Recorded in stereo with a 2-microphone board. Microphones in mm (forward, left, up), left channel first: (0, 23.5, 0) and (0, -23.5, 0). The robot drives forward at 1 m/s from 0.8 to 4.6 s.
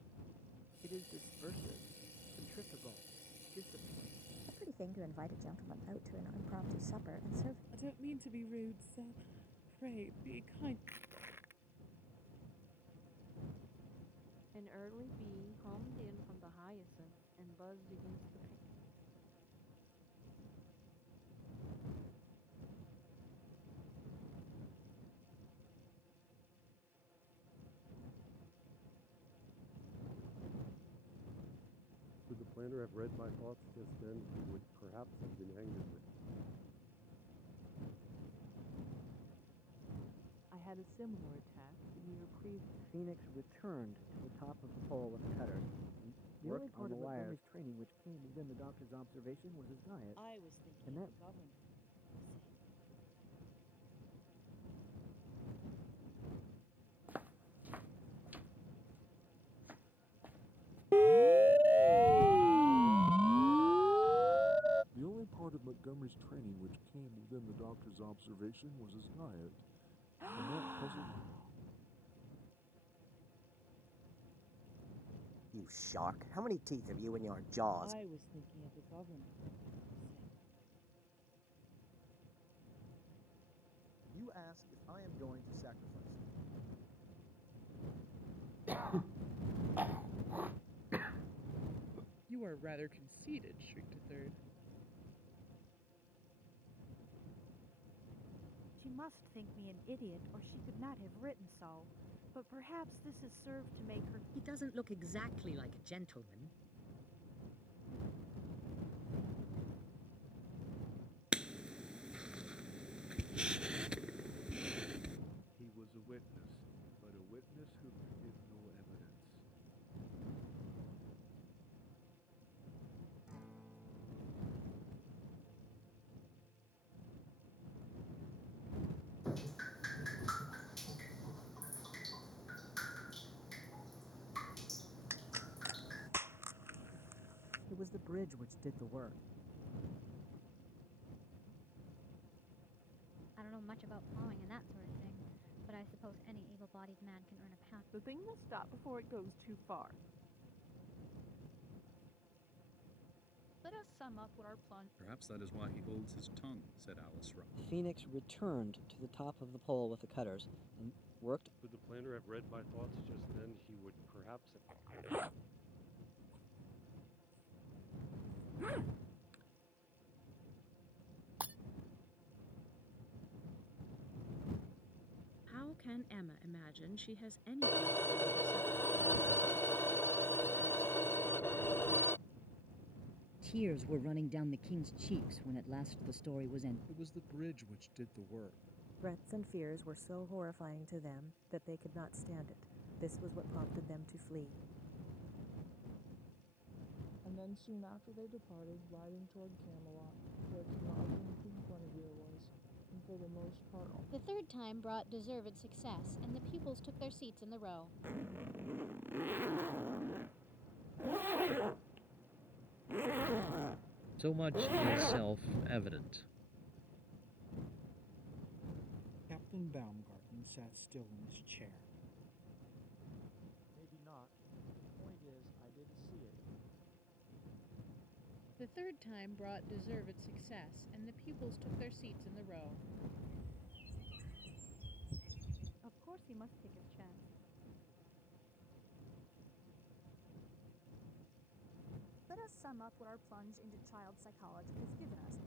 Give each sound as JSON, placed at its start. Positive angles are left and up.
{"t": 0.8, "sound": "a man speaking", "side_deg": 35}
{"t": 4.5, "sound": "a woman speaking", "side_deg": -75}
{"t": 7.7, "sound": "a woman speaking", "side_deg": -45}
{"t": 10.9, "sound": "crushing", "side_deg": -60}
{"t": 14.5, "sound": "a woman speaking", "side_deg": -30}
{"t": 32.3, "sound": "a man speaking", "side_deg": -65}
{"t": 40.5, "sound": "a woman speaking", "side_deg": -60}
{"t": 42.8, "sound": "a man speaking", "side_deg": -25}
{"t": 46.4, "sound": "a man speaking", "side_deg": -50}
{"t": 50.2, "sound": "a woman speaking", "side_deg": 25}
{"t": 57.1, "sound": "footsteps", "side_deg": -40}
{"t": 60.9, "sound": "a siren", "side_deg": -55}
{"t": 64.9, "sound": "a man speaking", "side_deg": -50}
{"t": 70.2, "sound": "a gasp", "side_deg": -55}
{"t": 75.5, "sound": "a man speaking", "side_deg": -75}
{"t": 77.8, "sound": "a woman speaking", "side_deg": -25}
{"t": 84.1, "sound": "a man speaking", "side_deg": -70}
{"t": 88.7, "sound": "throat clearing", "side_deg": -40}
{"t": 92.3, "sound": "a woman speaking", "side_deg": -35}
{"t": 98.8, "sound": "a woman speaking", "side_deg": -60}
{"t": 104.3, "sound": "a man speaking", "side_deg": -20}
{"t": 111.3, "sound": "writing", "side_deg": -20}
{"t": 115.6, "sound": "a man speaking", "side_deg": 10}
{"t": 123.3, "sound": "a guitar", "side_deg": -20}
{"t": 129.2, "sound": "dripping", "side_deg": 10}
{"t": 135.1, "sound": "a pop", "side_deg": -65}
{"t": 137.7, "sound": "a man speaking", "side_deg": -55}
{"t": 143.4, "sound": "a woman speaking", "side_deg": -20}
{"t": 147.9, "sound": "a woman speaking", "side_deg": -60}
{"t": 153.6, "sound": "a woman speaking", "side_deg": 5}
{"t": 155.0, "sound": "a man speaking", "side_deg": 10}
{"t": 157.6, "sound": "a man speaking", "side_deg": 15}
{"t": 161.6, "sound": "a man speaking", "side_deg": 0}
{"t": 164.7, "sound": "a zipper", "side_deg": -45}
{"t": 171.4, "sound": "breaking glass", "side_deg": -35}
{"t": 175.5, "sound": "a woman speaking", "side_deg": 25}
{"t": 177.6, "sound": "a violin", "side_deg": 55}
{"t": 183.4, "sound": "a man speaking", "side_deg": -20}
{"t": 186.9, "sound": "a man speaking", "side_deg": 0}
{"t": 189.0, "sound": "a woman speaking", "side_deg": -80}
{"t": 197.2, "sound": "a woman speaking", "side_deg": 15}
{"t": 204.1, "sound": "a woman speaking", "side_deg": 20}
{"t": 208.0, "sound": "a zipper", "side_deg": -50}
{"t": 214.2, "sound": "a man speaking", "side_deg": -30}
{"t": 219.3, "sound": "a man speaking", "side_deg": -50}
{"t": 223.7, "sound": "a man speaking", "side_deg": -20}
{"t": 228.6, "sound": "a woman speaking", "side_deg": 25}
{"t": 233.2, "sound": "a bird", "side_deg": -55}
{"t": 235.8, "sound": "a woman speaking", "side_deg": -25}
{"t": 242.3, "sound": "a woman speaking", "side_deg": -65}